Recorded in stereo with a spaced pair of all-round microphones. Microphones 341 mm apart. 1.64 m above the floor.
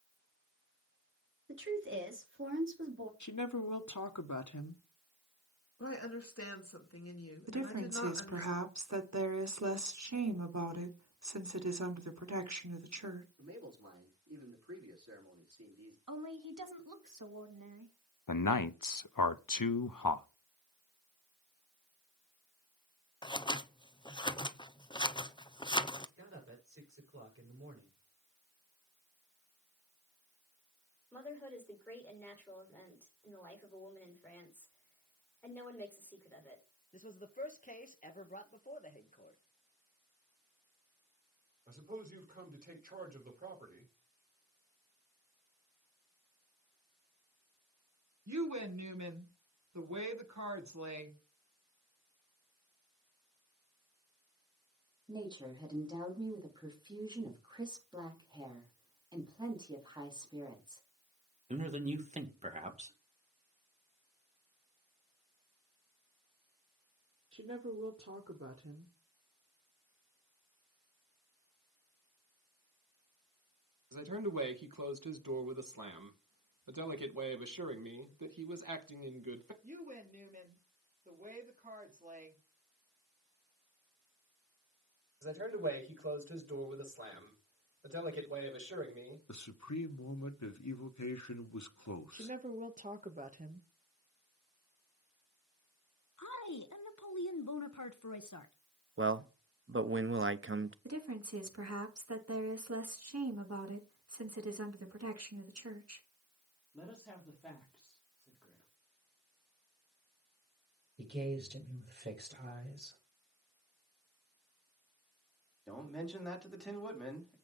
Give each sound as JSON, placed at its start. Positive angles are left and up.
{"t": 1.5, "sound": "a woman speaking", "side_deg": -35, "distance_m": 3.0}
{"t": 3.2, "sound": "a woman speaking", "side_deg": 60, "distance_m": 1.1}
{"t": 5.8, "sound": "a woman speaking", "side_deg": 45, "distance_m": 2.5}
{"t": 7.5, "sound": "a woman speaking", "side_deg": -55, "distance_m": 1.5}
{"t": 13.4, "sound": "a man speaking", "side_deg": -45, "distance_m": 5.0}
{"t": 16.1, "sound": "a woman speaking", "side_deg": -75, "distance_m": 2.0}
{"t": 18.3, "sound": "a man speaking", "side_deg": 80, "distance_m": 0.7}
{"t": 23.2, "sound": "scissors", "side_deg": 15, "distance_m": 0.6}
{"t": 26.2, "sound": "a man speaking", "side_deg": -40, "distance_m": 6.0}
{"t": 31.1, "sound": "a woman speaking", "side_deg": 5, "distance_m": 5.0}
{"t": 36.9, "sound": "a man speaking", "side_deg": 25, "distance_m": 1.7}
{"t": 41.7, "sound": "a man speaking", "side_deg": -25, "distance_m": 5.0}
{"t": 48.3, "sound": "a woman speaking", "side_deg": -60, "distance_m": 2.0}
{"t": 55.1, "sound": "a woman speaking", "side_deg": -15, "distance_m": 3.5}
{"t": 61.5, "sound": "a man speaking", "side_deg": -20, "distance_m": 1.7}
{"t": 67.3, "sound": "a woman speaking", "side_deg": -40, "distance_m": 1.3}
{"t": 73.9, "sound": "a man speaking", "side_deg": -80, "distance_m": 2.0}
{"t": 79.6, "sound": "a woman speaking", "side_deg": -25, "distance_m": 3.0}
{"t": 85.2, "sound": "a man speaking", "side_deg": -40, "distance_m": 6.5}
{"t": 89.3, "sound": "a man speaking", "side_deg": 60, "distance_m": 1.1}
{"t": 92.1, "sound": "a woman speaking", "side_deg": -25, "distance_m": 1.3}
{"t": 96.2, "sound": "a woman speaking", "side_deg": 65, "distance_m": 0.9}
{"t": 99.0, "sound": "a man speaking", "side_deg": -40, "distance_m": 0.8}
{"t": 100.8, "sound": "a woman speaking", "side_deg": -50, "distance_m": 2.0}
{"t": 106.7, "sound": "a man speaking", "side_deg": 5, "distance_m": 3.5}
{"t": 111.0, "sound": "a woman speaking", "side_deg": -30, "distance_m": 5.5}
{"t": 115.7, "sound": "a man speaking", "side_deg": 0, "distance_m": 4.5}